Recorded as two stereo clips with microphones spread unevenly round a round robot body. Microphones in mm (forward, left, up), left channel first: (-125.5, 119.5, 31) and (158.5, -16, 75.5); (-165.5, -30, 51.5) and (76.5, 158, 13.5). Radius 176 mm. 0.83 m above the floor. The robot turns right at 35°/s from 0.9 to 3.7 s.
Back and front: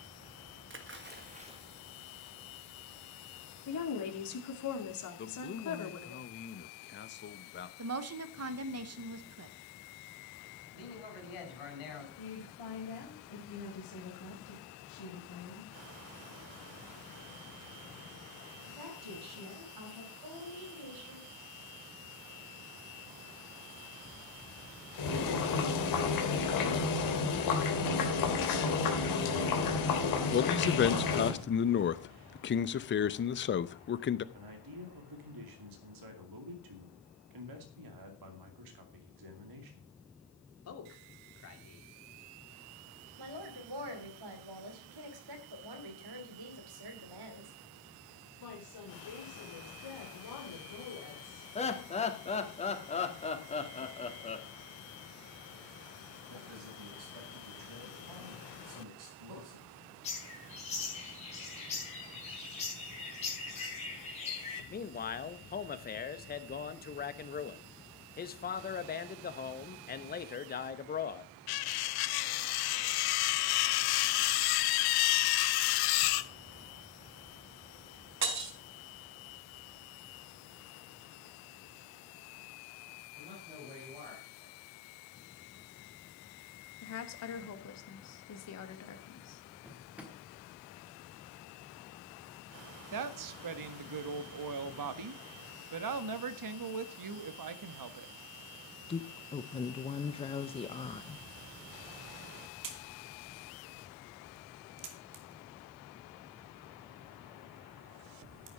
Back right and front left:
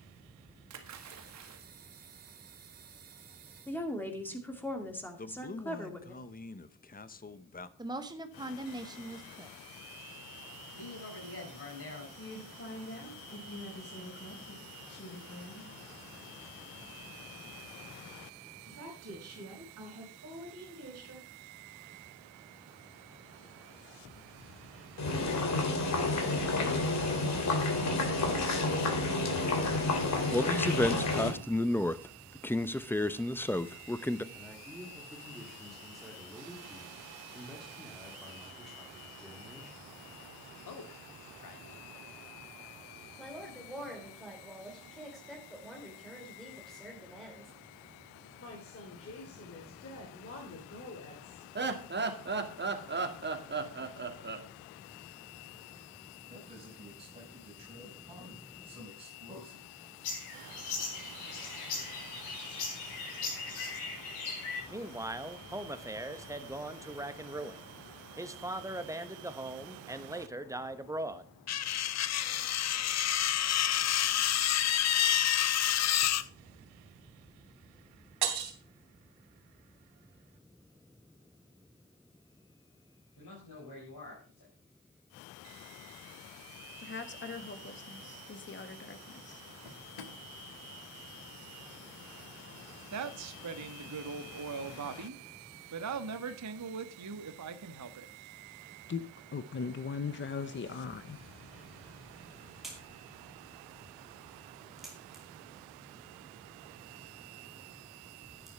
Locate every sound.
0.7 s a splash: 25° left, 1.8 m; by 1.6 s 55° left, 1.8 m
3.7 s a woman speaking: 130° left, 2.5 m
5.1 s a man speaking: 160° left, 1.0 m
7.8 s a woman speaking: 20° right, 1.0 m
10.7 s a man speaking: 175° left, 5.5 m
12.2 s a woman speaking: 175° left, 4.5 m
18.6 s a woman speaking: 15° right, 4.5 m
25.0 s boiling: straight behind, 3 m
30.3 s a man speaking: 130° left, 0.7 m
34.3 s a man speaking: 50° right, 2.5 m
40.6 s a man speaking: 165° right, 2.5 m
43.2 s a woman speaking: 50° right, 2.5 m
48.4 s a woman speaking: 170° left, 3 m
51.5 s laughter: 90° left, 2 m
56.3 s a man speaking: 35° right, 5.5 m
60.0 s a bird: 135° right, 5 m
64.7 s a man speaking: 110° left, 1.2 m
71.5 s cutlery clinking: 175° left, 0.6 m
78.2 s breaking glass: 10° left, 2 m
83.2 s a man speaking: 100° right, 5.5 m
86.8 s a woman speaking: 165° left, 1.7 m
89.7 s a drawer: 115° right, 1.2 m
92.9 s a woman speaking: straight ahead, 1.0 m
98.9 s a woman speaking: 170° right, 0.7 m
102.6 s a crack: 45° right, 1.8 m